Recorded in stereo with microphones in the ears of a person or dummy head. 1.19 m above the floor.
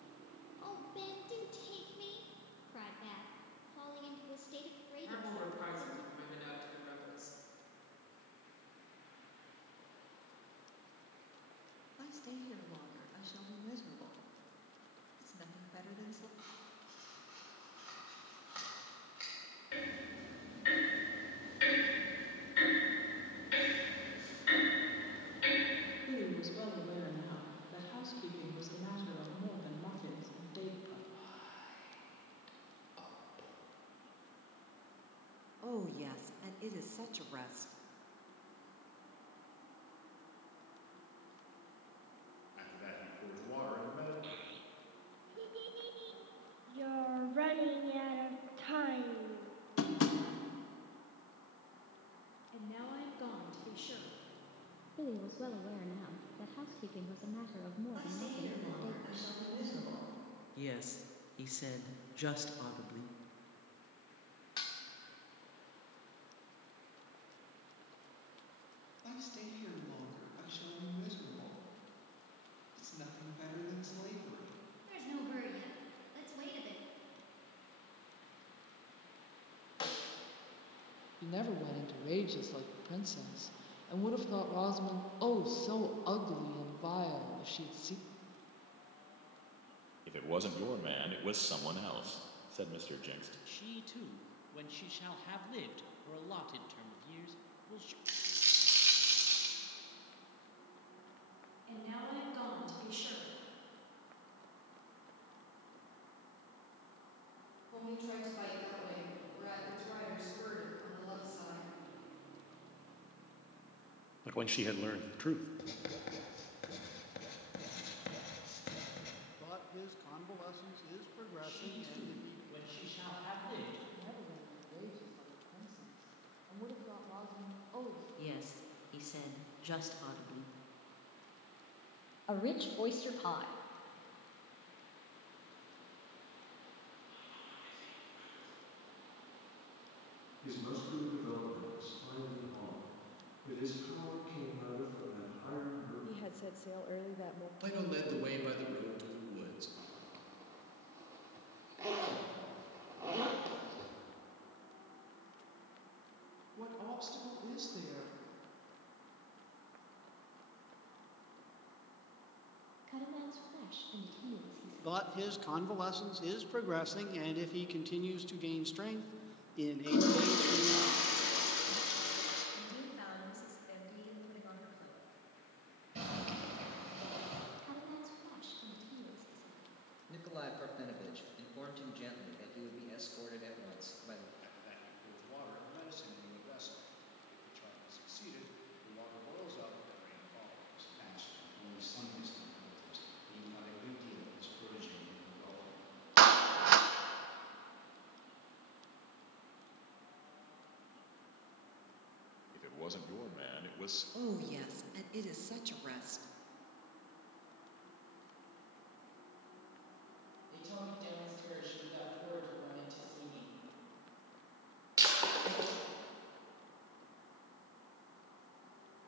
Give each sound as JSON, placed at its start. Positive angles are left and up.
{"t": 0.6, "sound": "a woman speaking", "side_deg": 30, "distance_m": 0.8}
{"t": 5.0, "sound": "a woman speaking", "side_deg": 85, "distance_m": 3.5}
{"t": 12.0, "sound": "a woman speaking", "side_deg": 20, "distance_m": 1.5}
{"t": 16.4, "sound": "scissors", "side_deg": -10, "distance_m": 4.5}
{"t": 19.7, "sound": "ticking", "side_deg": 80, "distance_m": 3.5}
{"t": 26.1, "sound": "a woman speaking", "side_deg": 20, "distance_m": 2.5}
{"t": 31.1, "sound": "whispering", "side_deg": 10, "distance_m": 3.0}
{"t": 35.6, "sound": "a woman speaking", "side_deg": -15, "distance_m": 0.6}
{"t": 42.6, "sound": "a man speaking", "side_deg": 55, "distance_m": 1.4}
{"t": 44.2, "sound": "a child speaking", "side_deg": -65, "distance_m": 0.7}
{"t": 49.8, "sound": "tapping", "side_deg": 80, "distance_m": 0.9}
{"t": 52.5, "sound": "a woman speaking", "side_deg": 45, "distance_m": 0.7}
{"t": 55.0, "sound": "a woman speaking", "side_deg": 10, "distance_m": 0.6}
{"t": 57.9, "sound": "a woman speaking", "side_deg": -35, "distance_m": 4.0}
{"t": 60.6, "sound": "a woman speaking", "side_deg": 50, "distance_m": 0.7}
{"t": 64.6, "sound": "dishes clattering", "side_deg": 25, "distance_m": 0.7}
{"t": 69.0, "sound": "a woman speaking", "side_deg": 45, "distance_m": 2.5}
{"t": 74.9, "sound": "a woman speaking", "side_deg": -55, "distance_m": 1.8}
{"t": 79.8, "sound": "a snare drum", "side_deg": 25, "distance_m": 1.0}
{"t": 81.2, "sound": "a woman speaking", "side_deg": 25, "distance_m": 1.0}
{"t": 90.1, "sound": "a man speaking", "side_deg": -35, "distance_m": 0.7}
{"t": 93.5, "sound": "a man speaking", "side_deg": 45, "distance_m": 0.9}
{"t": 98.0, "sound": "a dropped coin", "side_deg": -10, "distance_m": 1.1}
{"t": 101.7, "sound": "a woman speaking", "side_deg": -80, "distance_m": 3.0}
{"t": 107.7, "sound": "a woman speaking", "side_deg": 30, "distance_m": 4.0}
{"t": 114.2, "sound": "a man speaking", "side_deg": 5, "distance_m": 0.5}
{"t": 115.6, "sound": "writing", "side_deg": 55, "distance_m": 1.6}
{"t": 119.4, "sound": "a man speaking", "side_deg": 15, "distance_m": 1.0}
{"t": 121.4, "sound": "a man speaking", "side_deg": 20, "distance_m": 4.5}
{"t": 123.9, "sound": "a woman speaking", "side_deg": -25, "distance_m": 1.1}
{"t": 128.2, "sound": "a woman speaking", "side_deg": 80, "distance_m": 1.0}
{"t": 132.3, "sound": "a woman speaking", "side_deg": 20, "distance_m": 0.9}
{"t": 137.1, "sound": "whispering", "side_deg": 65, "distance_m": 5.5}
{"t": 140.4, "sound": "a man speaking", "side_deg": 75, "distance_m": 5.5}
{"t": 146.1, "sound": "a woman speaking", "side_deg": 25, "distance_m": 0.5}
{"t": 147.6, "sound": "a man speaking", "side_deg": -75, "distance_m": 1.8}
{"t": 149.8, "sound": "a zipper", "side_deg": -15, "distance_m": 1.4}
{"t": 156.6, "sound": "a woman speaking", "side_deg": -25, "distance_m": 1.3}
{"t": 162.9, "sound": "a woman speaking", "side_deg": -50, "distance_m": 0.8}
{"t": 164.8, "sound": "a man speaking", "side_deg": 5, "distance_m": 0.6}
{"t": 169.9, "sound": "a toilet flushing", "side_deg": 75, "distance_m": 1.8}
{"t": 172.5, "sound": "a woman speaking", "side_deg": 80, "distance_m": 2.0}
{"t": 175.9, "sound": "a zipper", "side_deg": -35, "distance_m": 4.0}
{"t": 177.6, "sound": "a woman speaking", "side_deg": -65, "distance_m": 1.6}
{"t": 180.1, "sound": "a man speaking", "side_deg": 5, "distance_m": 1.3}
{"t": 184.4, "sound": "a man speaking", "side_deg": 50, "distance_m": 2.5}
{"t": 190.7, "sound": "a man speaking", "side_deg": 45, "distance_m": 3.0}
{"t": 196.2, "sound": "a clap", "side_deg": -60, "distance_m": 0.5}
{"t": 202.5, "sound": "a man speaking", "side_deg": 25, "distance_m": 0.8}
{"t": 204.1, "sound": "a woman speaking", "side_deg": -50, "distance_m": 1.1}
{"t": 210.5, "sound": "a woman speaking", "side_deg": -60, "distance_m": 4.0}
{"t": 215.0, "sound": "breaking glass", "side_deg": -20, "distance_m": 1.6}